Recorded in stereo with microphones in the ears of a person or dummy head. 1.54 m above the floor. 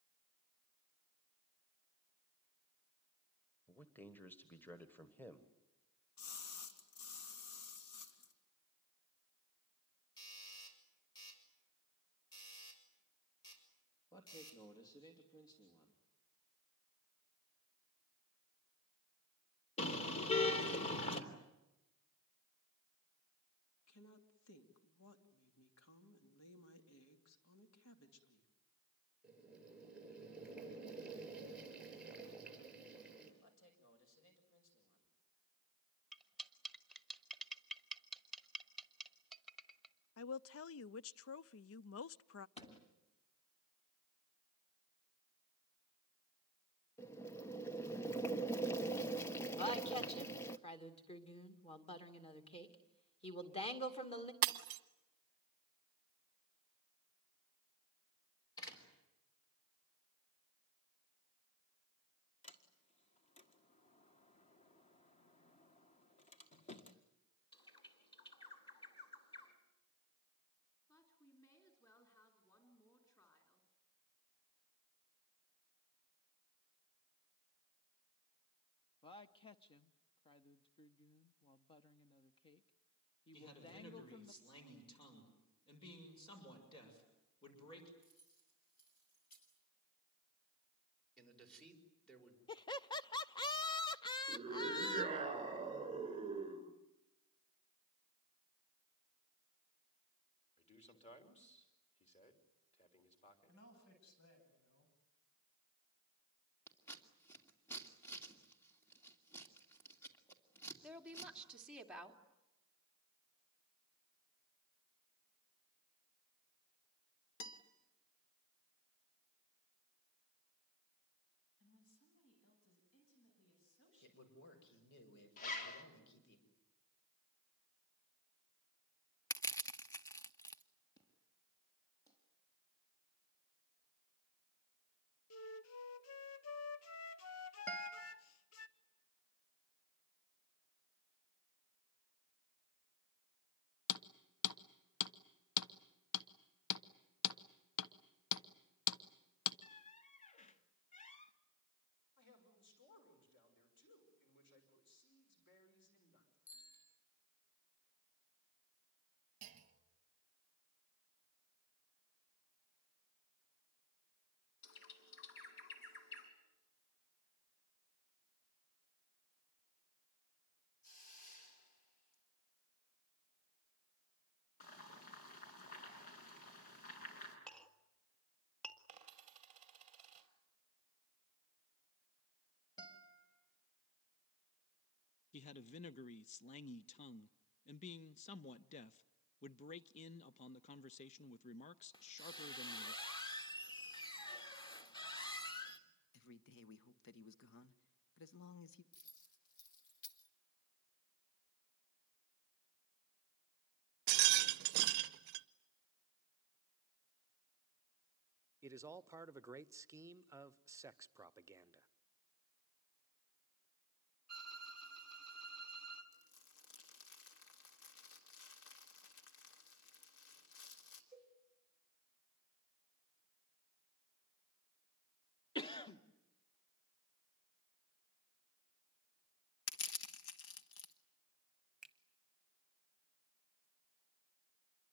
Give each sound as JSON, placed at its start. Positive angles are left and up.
{"t": 3.7, "sound": "a man speaking", "side_deg": 10, "distance_m": 1.4}
{"t": 6.2, "sound": "a splash", "side_deg": 85, "distance_m": 3.0}
{"t": 10.2, "sound": "a doorbell", "side_deg": 20, "distance_m": 6.0}
{"t": 14.1, "sound": "a man speaking", "side_deg": 15, "distance_m": 3.0}
{"t": 19.8, "sound": "a car horn", "side_deg": 30, "distance_m": 3.0}
{"t": 23.9, "sound": "a woman speaking", "side_deg": 85, "distance_m": 3.0}
{"t": 29.2, "sound": "boiling", "side_deg": -10, "distance_m": 7.5}
{"t": 33.4, "sound": "a man speaking", "side_deg": 70, "distance_m": 6.0}
{"t": 36.1, "sound": "cutlery clinking", "side_deg": 5, "distance_m": 1.2}
{"t": 40.2, "sound": "a woman speaking", "side_deg": 65, "distance_m": 0.5}
{"t": 42.6, "sound": "a thud", "side_deg": 35, "distance_m": 3.0}
{"t": 47.0, "sound": "boiling", "side_deg": 10, "distance_m": 0.9}
{"t": 49.6, "sound": "a woman speaking", "side_deg": 35, "distance_m": 2.5}
{"t": 54.4, "sound": "breaking glass", "side_deg": -50, "distance_m": 1.3}
{"t": 58.6, "sound": "a door slam", "side_deg": 20, "distance_m": 4.5}
{"t": 62.4, "sound": "a sliding door", "side_deg": 40, "distance_m": 1.7}
{"t": 67.5, "sound": "a bird", "side_deg": 25, "distance_m": 3.0}
{"t": 70.9, "sound": "a woman speaking", "side_deg": 20, "distance_m": 4.0}
{"t": 79.0, "sound": "a woman speaking", "side_deg": 30, "distance_m": 0.7}
{"t": 83.3, "sound": "a man speaking", "side_deg": 25, "distance_m": 6.5}
{"t": 88.0, "sound": "keys jangling", "side_deg": 45, "distance_m": 9.5}
{"t": 91.2, "sound": "a man speaking", "side_deg": 0, "distance_m": 5.5}
{"t": 92.5, "sound": "laughter", "side_deg": 25, "distance_m": 0.5}
{"t": 94.3, "sound": "a scream", "side_deg": -30, "distance_m": 5.5}
{"t": 100.6, "sound": "a man speaking", "side_deg": 35, "distance_m": 3.5}
{"t": 103.5, "sound": "a man speaking", "side_deg": 85, "distance_m": 8.5}
{"t": 106.7, "sound": "scissors", "side_deg": 10, "distance_m": 2.5}
{"t": 110.8, "sound": "a woman speaking", "side_deg": -10, "distance_m": 3.0}
{"t": 117.4, "sound": "a guitar", "side_deg": 60, "distance_m": 1.9}
{"t": 121.6, "sound": "a woman speaking", "side_deg": 70, "distance_m": 8.5}
{"t": 124.0, "sound": "a man speaking", "side_deg": 55, "distance_m": 6.0}
{"t": 125.4, "sound": "a zipper", "side_deg": 45, "distance_m": 3.5}
{"t": 129.3, "sound": "crushing", "side_deg": 20, "distance_m": 0.6}
{"t": 131.0, "sound": "an explosion", "side_deg": 15, "distance_m": 5.0}
{"t": 135.3, "sound": "a flute", "side_deg": 70, "distance_m": 1.1}
{"t": 137.7, "sound": "a guitar", "side_deg": 10, "distance_m": 1.4}
{"t": 143.9, "sound": "hammering", "side_deg": 80, "distance_m": 0.9}
{"t": 149.6, "sound": "a squeak", "side_deg": 40, "distance_m": 1.2}
{"t": 152.2, "sound": "a man speaking", "side_deg": 60, "distance_m": 6.0}
{"t": 156.5, "sound": "a bicycle bell", "side_deg": 20, "distance_m": 9.0}
{"t": 159.4, "sound": "a clunk", "side_deg": -40, "distance_m": 1.9}
{"t": 164.6, "sound": "a bird", "side_deg": 60, "distance_m": 3.0}
{"t": 170.8, "sound": "a hiss", "side_deg": 40, "distance_m": 5.0}
{"t": 174.6, "sound": "boiling", "side_deg": 40, "distance_m": 7.0}
{"t": 177.5, "sound": "a clink", "side_deg": 5, "distance_m": 1.8}
{"t": 178.9, "sound": "a dropped coin", "side_deg": -35, "distance_m": 3.0}
{"t": 182.8, "sound": "a guitar", "side_deg": 20, "distance_m": 3.5}
{"t": 185.3, "sound": "a man speaking", "side_deg": 35, "distance_m": 0.5}
{"t": 191.9, "sound": "a squeak", "side_deg": 25, "distance_m": 1.6}
{"t": 196.1, "sound": "a man speaking", "side_deg": 65, "distance_m": 0.9}
{"t": 198.9, "sound": "keys jangling", "side_deg": 40, "distance_m": 1.0}
{"t": 204.1, "sound": "a rattle", "side_deg": -55, "distance_m": 0.6}
{"t": 208.6, "sound": "a man speaking", "side_deg": -15, "distance_m": 0.7}
{"t": 214.3, "sound": "a violin", "side_deg": -5, "distance_m": 5.5}
{"t": 216.1, "sound": "crumpling", "side_deg": 75, "distance_m": 3.0}
{"t": 221.1, "sound": "a cowbell", "side_deg": -10, "distance_m": 6.5}
{"t": 225.6, "sound": "a cough", "side_deg": 30, "distance_m": 1.2}
{"t": 229.7, "sound": "crushing", "side_deg": 70, "distance_m": 1.3}
{"t": 231.8, "sound": "a finger snap", "side_deg": 0, "distance_m": 1.2}